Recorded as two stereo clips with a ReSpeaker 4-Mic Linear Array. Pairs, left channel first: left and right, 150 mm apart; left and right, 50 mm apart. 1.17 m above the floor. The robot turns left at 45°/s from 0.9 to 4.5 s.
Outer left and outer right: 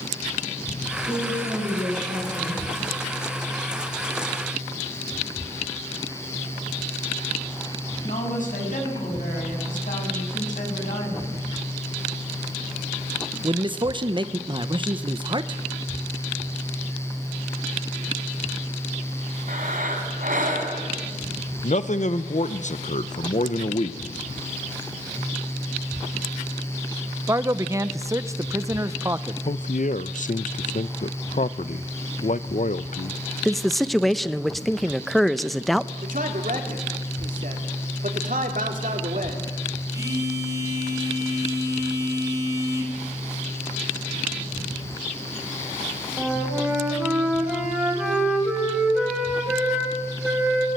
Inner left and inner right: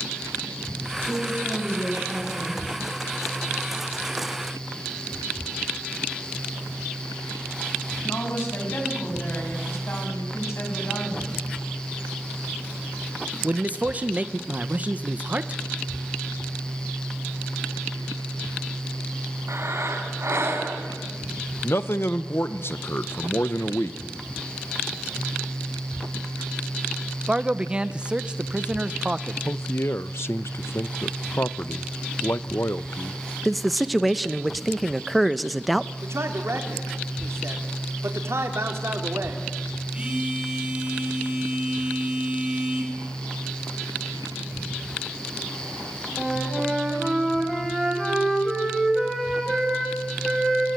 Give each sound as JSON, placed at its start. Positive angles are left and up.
{"t": 1.1, "sound": "a woman speaking", "azimuth_deg": -20, "distance_m": 9.0}
{"t": 8.0, "sound": "a woman speaking", "side_deg": 70, "distance_m": 7.0}
{"t": 13.4, "sound": "a man speaking", "side_deg": -35, "distance_m": 1.2}
{"t": 19.5, "sound": "breathing", "side_deg": -75, "distance_m": 4.5}
{"t": 21.6, "sound": "a man speaking", "side_deg": 60, "distance_m": 0.9}
{"t": 27.3, "sound": "a man speaking", "side_deg": -20, "distance_m": 0.9}
{"t": 29.4, "sound": "a man speaking", "side_deg": 65, "distance_m": 0.6}
{"t": 33.5, "sound": "a man speaking", "side_deg": 0, "distance_m": 0.8}
{"t": 36.0, "sound": "a man speaking", "side_deg": -75, "distance_m": 4.0}
{"t": 39.9, "sound": "a phone buzzing", "side_deg": -25, "distance_m": 5.0}
{"t": 46.2, "sound": "a flute", "side_deg": -5, "distance_m": 5.0}